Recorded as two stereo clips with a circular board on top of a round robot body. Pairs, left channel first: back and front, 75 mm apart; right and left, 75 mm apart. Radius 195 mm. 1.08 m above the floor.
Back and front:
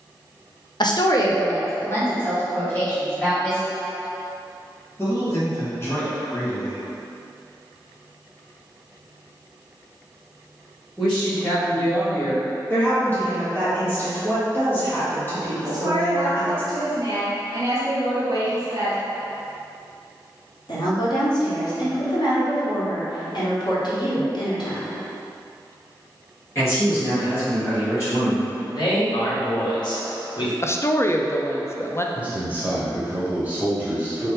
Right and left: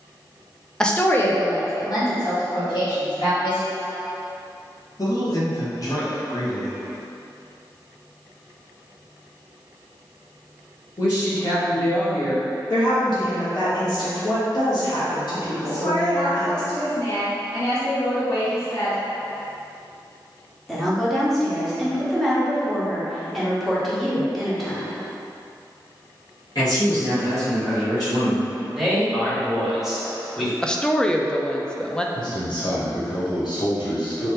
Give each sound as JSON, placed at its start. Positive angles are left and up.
{"t": 0.8, "sound": "a woman speaking", "azimuth_deg": -170, "distance_m": 0.6}
{"t": 5.0, "sound": "a man speaking", "azimuth_deg": -125, "distance_m": 1.4}
{"t": 11.0, "sound": "a woman speaking", "azimuth_deg": -95, "distance_m": 1.6}
{"t": 12.7, "sound": "a woman speaking", "azimuth_deg": -115, "distance_m": 1.5}
{"t": 15.6, "sound": "a woman speaking", "azimuth_deg": -45, "distance_m": 0.8}
{"t": 20.7, "sound": "a woman speaking", "azimuth_deg": -175, "distance_m": 1.3}
{"t": 26.6, "sound": "a man speaking", "azimuth_deg": -125, "distance_m": 1.8}
{"t": 28.7, "sound": "a man speaking", "azimuth_deg": 175, "distance_m": 1.4}
{"t": 30.6, "sound": "a woman speaking", "azimuth_deg": -160, "distance_m": 0.5}
{"t": 32.1, "sound": "a man speaking", "azimuth_deg": -70, "distance_m": 1.3}